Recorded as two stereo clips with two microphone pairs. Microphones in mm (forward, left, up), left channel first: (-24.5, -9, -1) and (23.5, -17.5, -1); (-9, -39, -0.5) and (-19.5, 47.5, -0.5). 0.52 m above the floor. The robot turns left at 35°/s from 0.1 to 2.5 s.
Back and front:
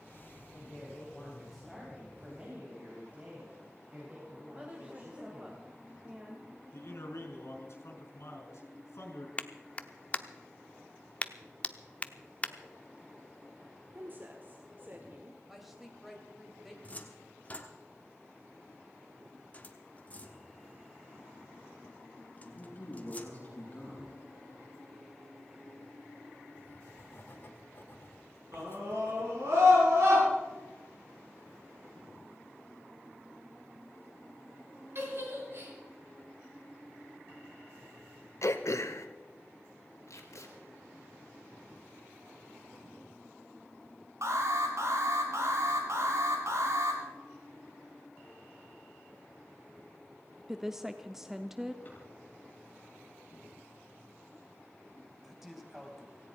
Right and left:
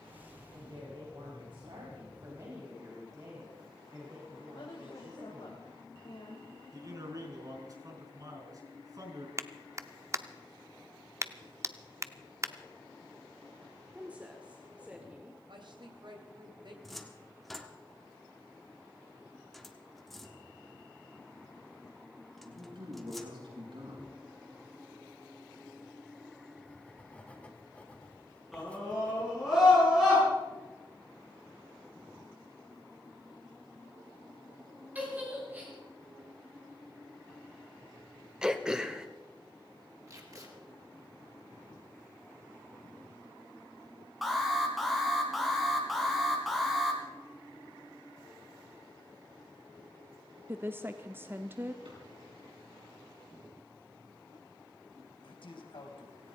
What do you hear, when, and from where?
0.5 s a woman speaking: 120° left, 4 m; by 5.5 s 50° left, 4 m
4.5 s a woman speaking: 75° right, 2.5 m
6.7 s a man speaking: 140° left, 4.5 m
9.4 s a clap: 125° left, 0.7 m
13.9 s a woman speaking: 25° left, 1.5 m
15.5 s a woman speaking: 75° left, 3 m
16.8 s a cupboard door: 170° right, 1.4 m
22.4 s a man speaking: 115° left, 8 m
26.6 s writing: 155° right, 1.3 m
28.5 s a scream: 10° left, 7 m
35.0 s a giggle: 25° left, 5.5 m
38.4 s throat clearing: straight behind, 1.1 m
40.1 s tape being pulled: 150° left, 2.5 m
44.2 s an alarm: 10° left, 3.5 m
50.5 s a woman speaking: 65° left, 0.7 m
51.9 s a drawer: 110° left, 7 m
55.2 s a man speaking: 95° right, 3 m